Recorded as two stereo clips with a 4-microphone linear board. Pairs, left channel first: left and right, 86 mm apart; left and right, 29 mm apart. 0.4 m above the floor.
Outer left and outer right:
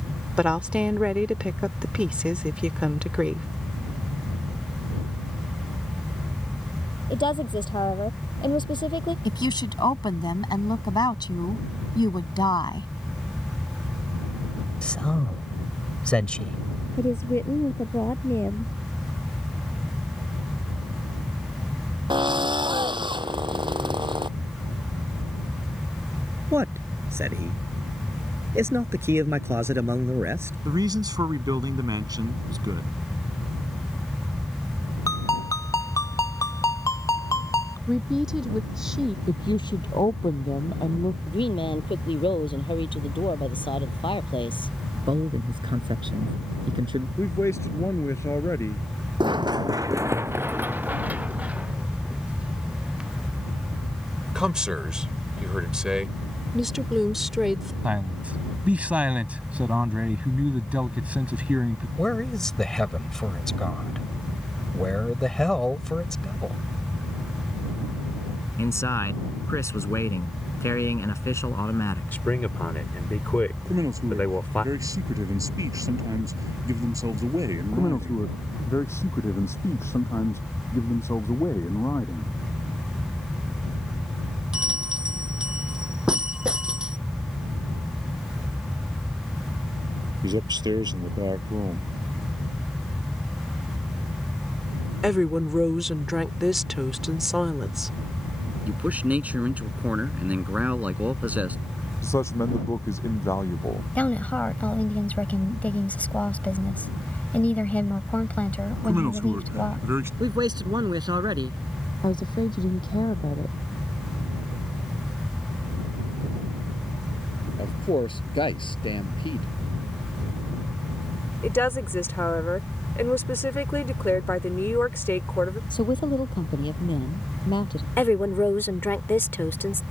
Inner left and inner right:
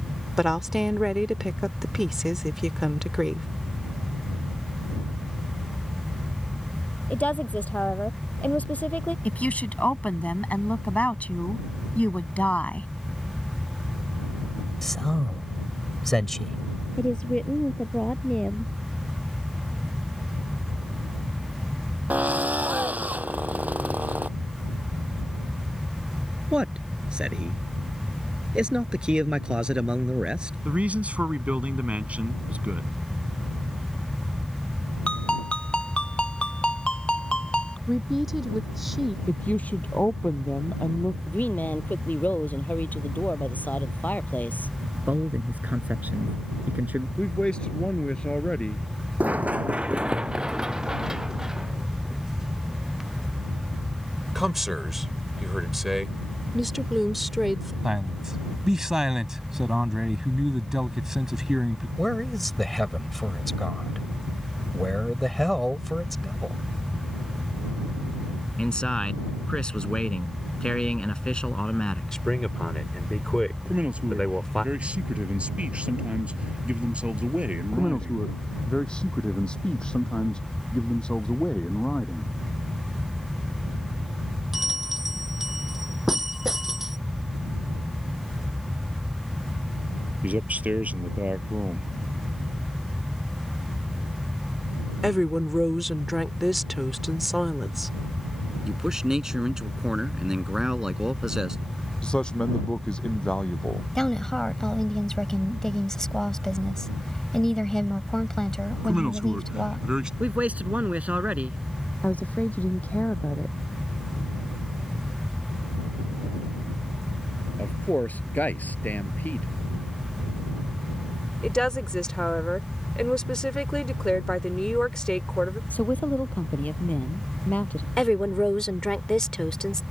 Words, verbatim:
but I'll stand ready to pick up the pieces if you come to grief. It does exist, however, and more specifically, if you should open them and look about you, you would die. So, said she. It is written with a broad nib. What? Said he. Is not the key of my closet among the rest? The reasons for rebuilding the mansion is good. Repeated with sheep. If you should open them and look. The Green Man quickly rose and hurried to the door by the side of the fireplace. Bold in his conception, he contributed. We've wasted one wish already. Come, sirs, you heard him say. Mister Bloom strayed. Silence. Be silent, said Andre, who knew the delicate sense of hearing. Where is the heaven for its God? Where the hell for its devil? Inside, Chris was waiting, carrying an official automatic. Spring upon it and be quick. Criminals who but are they will fight. Very secretive in speech sometimes give themselves away in Criminals riding. who are very secretive in speech sometimes give themselves away in riding. He's upstairs in the back room. Everyone rose and drank this toast in silence. You push nature into a corner and then growl like all possessed. To such men the book is invaluable. Down at heart, all Indians reckon digging's a squaw's business, and neither him nor Corn Planter when he relieved to walk. We've wasted one wish already. I was afraid you didn't care about it. Of course, Geist stampede. It does exist, however, and was specifically declared by the New York State Court of... So with a little company of men, mounted... Everyone rose and drank this toast and...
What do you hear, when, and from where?
0.4 s a woman speaking: 15° right (ahead or behind)
7.1 s a woman speaking: 65° left (ahead or behind)
9.2 s a woman speaking: 60° left (ahead or behind)
14.8 s a man speaking: 10° left (ahead or behind)
17.0 s a woman speaking: 30° left (ahead or behind)
22.1 s a drill: 70° right (ahead or behind)
26.5 s a man speaking: 30° right (ahead or behind)
30.6 s a man speaking: 50° right (ahead or behind)
35.1 s a ringtone: 40° left (ahead or behind)
37.9 s a woman speaking: 5° right (ahead or behind)
39.3 s a woman speaking: 60° left (ahead or behind)
41.3 s a woman speaking: 85° left
45.0 s a man speaking: 80° right
47.2 s a man speaking: 35° left (ahead or behind)
49.2 s running footsteps: 70° right (ahead or behind); by 53.8 s 10° right (ahead or behind)
54.4 s a man speaking: 10° right (ahead or behind)
56.5 s a woman speaking: 5° right (ahead or behind)
57.8 s a man speaking: 15° right (ahead or behind)
62.0 s a man speaking: 5° left (ahead or behind)
68.6 s a man speaking: 35° left (ahead or behind)
72.1 s a man speaking: 20° left (ahead or behind)
73.7 s a man speaking: 45° right (ahead or behind)
77.7 s a man speaking: 30° left (ahead or behind)
84.5 s a bell: 10° right (ahead or behind)
90.2 s a man speaking: 60° right (ahead or behind)
95.0 s a woman speaking: 5° right (ahead or behind)
98.7 s a man speaking: 20° right (ahead or behind)
102.0 s a man speaking: 35° left (ahead or behind)
104.0 s a woman speaking: 20° left (ahead or behind)
108.8 s a man speaking: 30° right (ahead or behind)
110.2 s a man speaking: 55° right (ahead or behind)
112.0 s a woman speaking: 65° left (ahead or behind)
117.6 s a man speaking: 80° left
121.4 s a woman speaking: 25° left (ahead or behind)
125.7 s a woman speaking: 65° left (ahead or behind)
128.0 s a woman speaking: 25° left (ahead or behind)